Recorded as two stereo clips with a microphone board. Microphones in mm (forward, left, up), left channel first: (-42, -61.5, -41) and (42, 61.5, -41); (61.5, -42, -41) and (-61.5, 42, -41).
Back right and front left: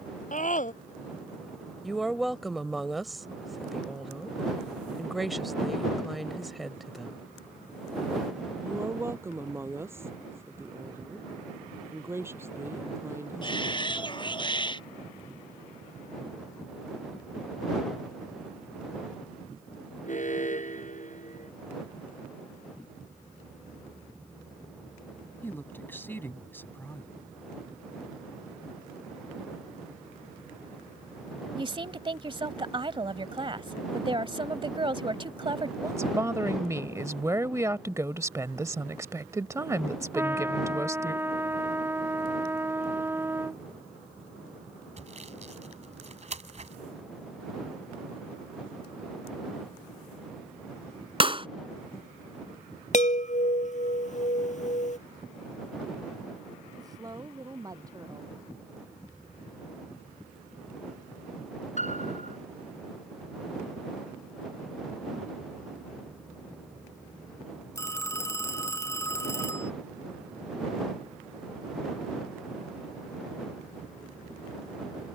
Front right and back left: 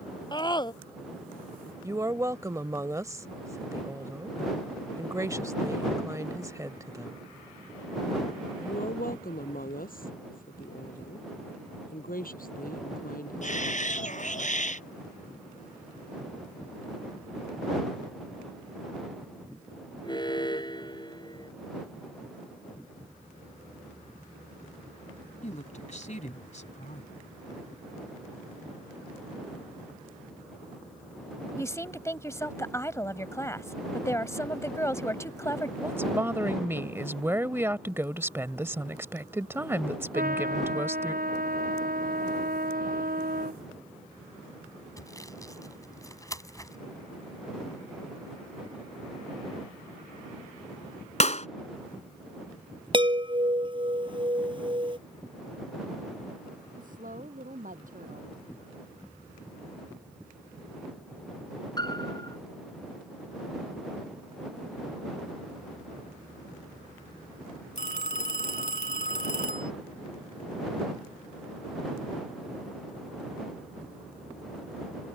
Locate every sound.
0.3 s a scream: 95° right
1.8 s a woman speaking: 145° left
8.6 s a woman speaking: 20° right
13.4 s a shout: 65° right
20.0 s an alarm: 95° right
25.4 s a woman speaking: 50° right
31.6 s a woman speaking: 25° left
35.8 s a woman speaking: 95° left
40.1 s a trumpet: 130° left
45.0 s sawing: 30° left
51.2 s a clap: 5° left
52.9 s a chime: 160° right
56.8 s a woman speaking: 120° left
61.8 s a piano: 95° right
67.8 s a phone ringing: 55° right